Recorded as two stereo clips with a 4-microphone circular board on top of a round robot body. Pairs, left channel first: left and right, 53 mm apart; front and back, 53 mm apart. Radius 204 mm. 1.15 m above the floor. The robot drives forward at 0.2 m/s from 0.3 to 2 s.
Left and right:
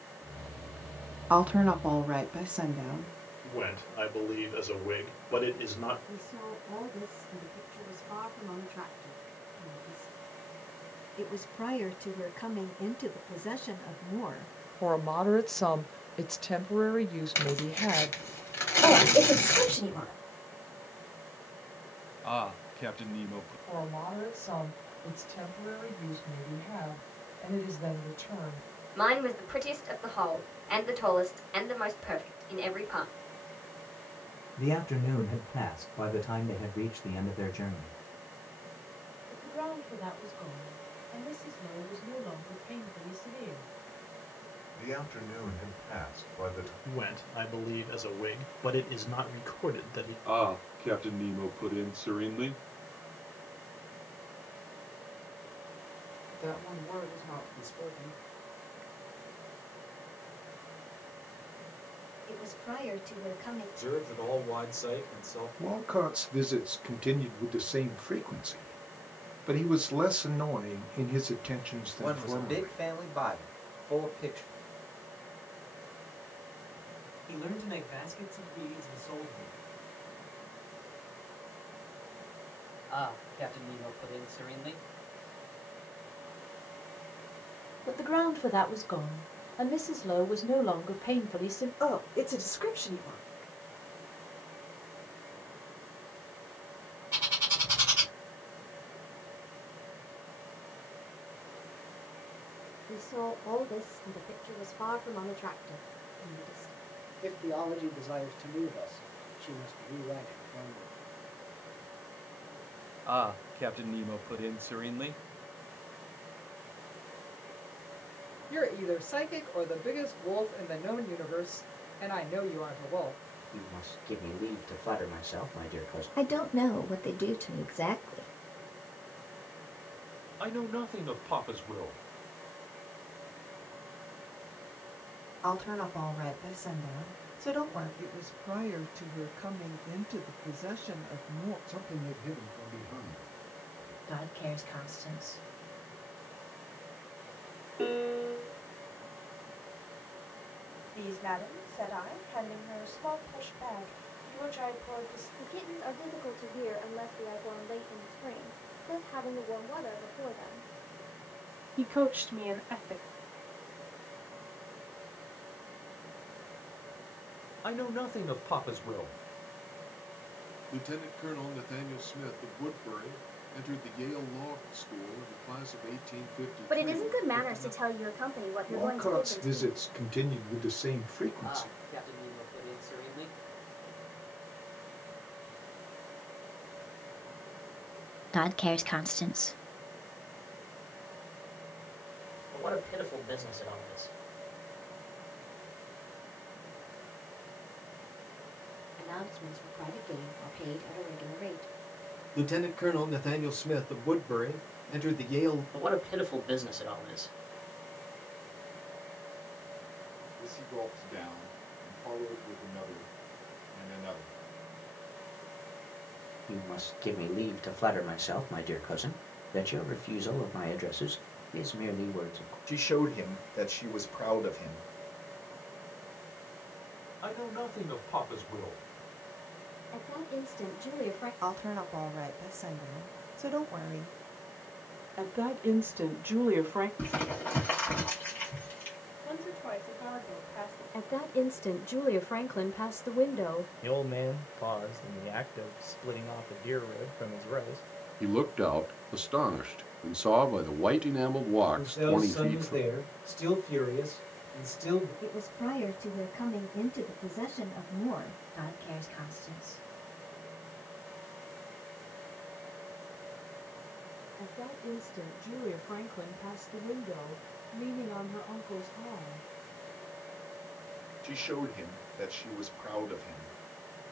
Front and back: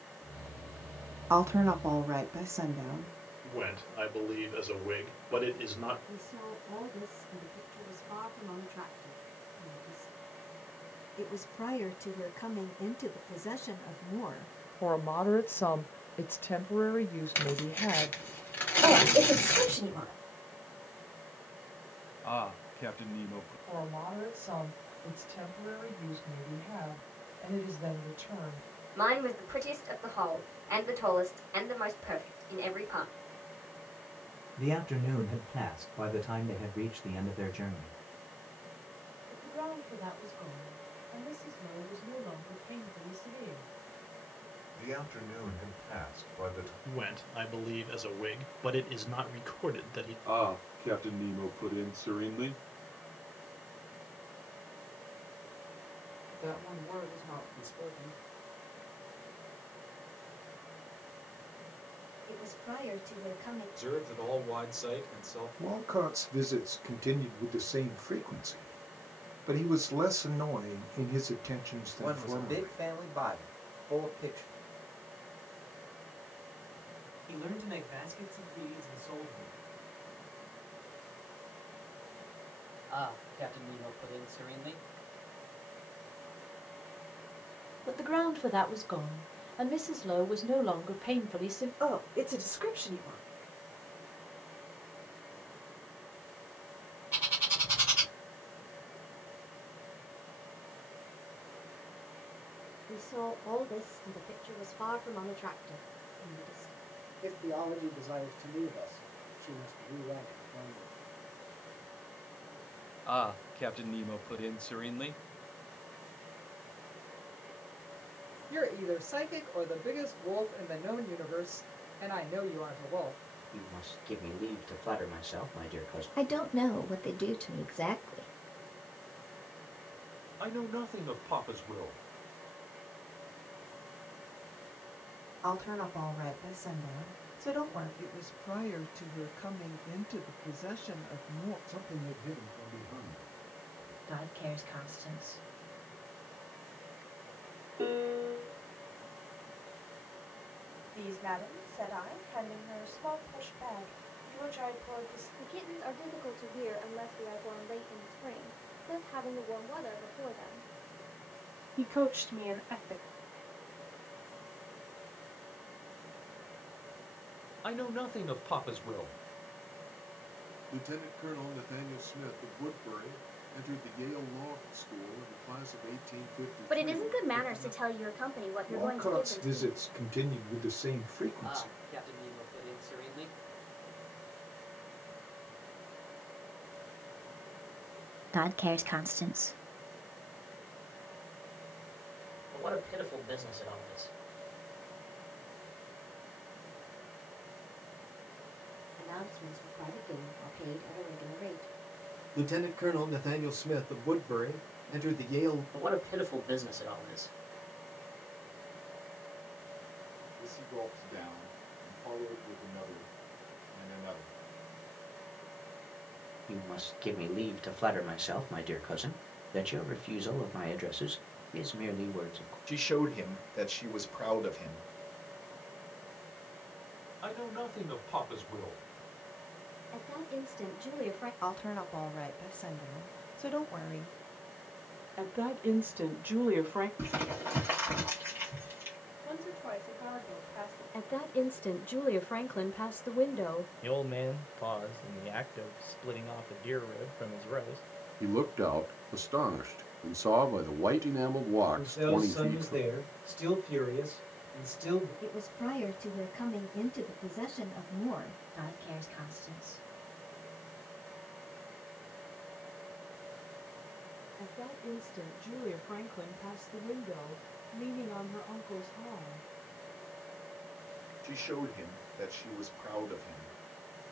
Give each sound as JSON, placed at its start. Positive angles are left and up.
{"t": 1.3, "sound": "a woman speaking", "azimuth_deg": -150, "distance_m": 0.6}
{"t": 3.4, "sound": "a man speaking", "azimuth_deg": 120, "distance_m": 1.5}
{"t": 6.1, "sound": "a woman speaking", "azimuth_deg": -150, "distance_m": 1.3}
{"t": 11.2, "sound": "a woman speaking", "azimuth_deg": 35, "distance_m": 0.6}
{"t": 14.8, "sound": "a woman speaking", "azimuth_deg": 10, "distance_m": 0.6}
{"t": 17.4, "sound": "tearing paper", "azimuth_deg": 55, "distance_m": 0.7}
{"t": 18.8, "sound": "a woman speaking", "azimuth_deg": 150, "distance_m": 1.9}
{"t": 22.2, "sound": "a man speaking", "azimuth_deg": 20, "distance_m": 0.7}
{"t": 23.7, "sound": "a woman speaking", "azimuth_deg": 135, "distance_m": 2.0}
{"t": 28.9, "sound": "a woman speaking", "azimuth_deg": -175, "distance_m": 1.8}
{"t": 34.6, "sound": "a man speaking", "azimuth_deg": 110, "distance_m": 0.6}
{"t": 39.3, "sound": "a woman speaking", "azimuth_deg": 180, "distance_m": 1.8}
{"t": 44.8, "sound": "a man speaking", "azimuth_deg": 135, "distance_m": 2.0}
{"t": 46.9, "sound": "a man speaking", "azimuth_deg": 95, "distance_m": 0.7}
{"t": 50.2, "sound": "a man speaking", "azimuth_deg": -160, "distance_m": 1.6}
{"t": 56.3, "sound": "a woman speaking", "azimuth_deg": 135, "distance_m": 2.0}
{"t": 62.3, "sound": "a woman speaking", "azimuth_deg": 180, "distance_m": 1.8}
{"t": 63.8, "sound": "a man speaking", "azimuth_deg": 100, "distance_m": 1.4}
{"t": 65.6, "sound": "a man speaking", "azimuth_deg": -160, "distance_m": 0.6}
{"t": 72.0, "sound": "a man speaking", "azimuth_deg": -175, "distance_m": 1.5}
{"t": 77.3, "sound": "a man speaking", "azimuth_deg": 130, "distance_m": 2.5}
{"t": 82.9, "sound": "a man speaking", "azimuth_deg": 150, "distance_m": 2.0}
{"t": 87.9, "sound": "a woman speaking", "azimuth_deg": 100, "distance_m": 1.1}
{"t": 91.8, "sound": "a woman speaking", "azimuth_deg": 125, "distance_m": 1.4}
{"t": 97.1, "sound": "a bird", "azimuth_deg": -130, "distance_m": 1.3}
{"t": 102.9, "sound": "a woman speaking", "azimuth_deg": 75, "distance_m": 0.7}
{"t": 107.2, "sound": "a man speaking", "azimuth_deg": 170, "distance_m": 1.3}
{"t": 113.1, "sound": "a man speaking", "azimuth_deg": -60, "distance_m": 0.7}
{"t": 118.5, "sound": "a woman speaking", "azimuth_deg": 150, "distance_m": 1.2}
{"t": 123.5, "sound": "a man speaking", "azimuth_deg": 90, "distance_m": 1.2}
{"t": 126.2, "sound": "a woman speaking", "azimuth_deg": 65, "distance_m": 0.7}
{"t": 130.4, "sound": "a man speaking", "azimuth_deg": -150, "distance_m": 1.0}
{"t": 135.4, "sound": "a woman speaking", "azimuth_deg": 165, "distance_m": 1.7}
{"t": 138.0, "sound": "a woman speaking", "azimuth_deg": -55, "distance_m": 0.5}
{"t": 141.7, "sound": "a man speaking", "azimuth_deg": -165, "distance_m": 1.3}
{"t": 144.1, "sound": "a woman speaking", "azimuth_deg": 130, "distance_m": 1.5}
{"t": 147.8, "sound": "a piano", "azimuth_deg": -160, "distance_m": 0.6}
{"t": 150.9, "sound": "a woman speaking", "azimuth_deg": 135, "distance_m": 2.0}
{"t": 155.4, "sound": "a woman speaking", "azimuth_deg": 100, "distance_m": 1.5}
{"t": 161.8, "sound": "a woman speaking", "azimuth_deg": -140, "distance_m": 1.1}
{"t": 167.6, "sound": "a man speaking", "azimuth_deg": 70, "distance_m": 0.7}
{"t": 170.7, "sound": "a man speaking", "azimuth_deg": 150, "distance_m": 1.0}
{"t": 176.7, "sound": "a woman speaking", "azimuth_deg": -110, "distance_m": 0.8}
{"t": 178.7, "sound": "a man speaking", "azimuth_deg": 165, "distance_m": 1.3}
{"t": 181.4, "sound": "a man speaking", "azimuth_deg": 105, "distance_m": 1.3}
{"t": 188.3, "sound": "a woman speaking", "azimuth_deg": 160, "distance_m": 0.5}
{"t": 192.5, "sound": "a man speaking", "azimuth_deg": 135, "distance_m": 2.0}
{"t": 199.0, "sound": "a woman speaking", "azimuth_deg": 170, "distance_m": 1.3}
{"t": 202.3, "sound": "a man speaking", "azimuth_deg": 160, "distance_m": 1.2}
{"t": 205.7, "sound": "a man speaking", "azimuth_deg": -170, "distance_m": 1.6}
{"t": 210.4, "sound": "a man speaking", "azimuth_deg": -165, "distance_m": 1.7}
{"t": 216.5, "sound": "a man speaking", "azimuth_deg": 105, "distance_m": 1.0}
{"t": 222.7, "sound": "a man speaking", "azimuth_deg": 85, "distance_m": 1.0}
{"t": 227.2, "sound": "a man speaking", "azimuth_deg": 100, "distance_m": 1.6}
{"t": 229.9, "sound": "a woman speaking", "azimuth_deg": 110, "distance_m": 1.1}
{"t": 231.4, "sound": "a woman speaking", "azimuth_deg": -65, "distance_m": 0.6}
{"t": 235.2, "sound": "a woman speaking", "azimuth_deg": -130, "distance_m": 0.8}
{"t": 237.0, "sound": "crumpling", "azimuth_deg": 140, "distance_m": 1.5}
{"t": 239.2, "sound": "a woman speaking", "azimuth_deg": 140, "distance_m": 1.8}
{"t": 240.9, "sound": "a woman speaking", "azimuth_deg": 55, "distance_m": 0.6}
{"t": 243.8, "sound": "a man speaking", "azimuth_deg": 60, "distance_m": 0.5}
{"t": 248.2, "sound": "a man speaking", "azimuth_deg": -165, "distance_m": 0.6}
{"t": 251.8, "sound": "a man speaking", "azimuth_deg": 120, "distance_m": 1.7}
{"t": 255.2, "sound": "a woman speaking", "azimuth_deg": 60, "distance_m": 0.9}
{"t": 258.5, "sound": "a woman speaking", "azimuth_deg": 140, "distance_m": 1.9}
{"t": 264.4, "sound": "a woman speaking", "azimuth_deg": 70, "distance_m": 1.3}
{"t": 271.2, "sound": "a man speaking", "azimuth_deg": -165, "distance_m": 1.6}